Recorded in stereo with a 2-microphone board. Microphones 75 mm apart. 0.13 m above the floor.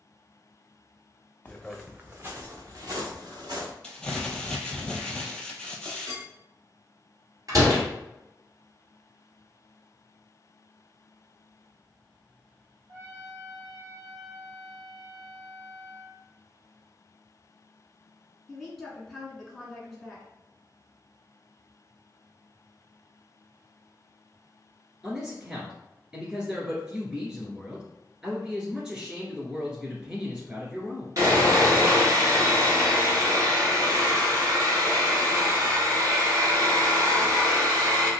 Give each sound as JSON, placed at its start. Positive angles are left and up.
{"t": 1.4, "sound": "footsteps", "side_deg": 15, "distance_m": 0.6}
{"t": 3.8, "sound": "crumpling", "side_deg": 10, "distance_m": 0.6}
{"t": 5.8, "sound": "a clink", "side_deg": -70, "distance_m": 1.9}
{"t": 7.5, "sound": "a door slam", "side_deg": -55, "distance_m": 1.9}
{"t": 12.9, "sound": "a trumpet", "side_deg": -40, "distance_m": 1.2}
{"t": 18.5, "sound": "a woman speaking", "side_deg": 0, "distance_m": 1.1}
{"t": 25.0, "sound": "a man speaking", "side_deg": -10, "distance_m": 1.9}
{"t": 31.2, "sound": "sawing", "side_deg": -50, "distance_m": 1.6}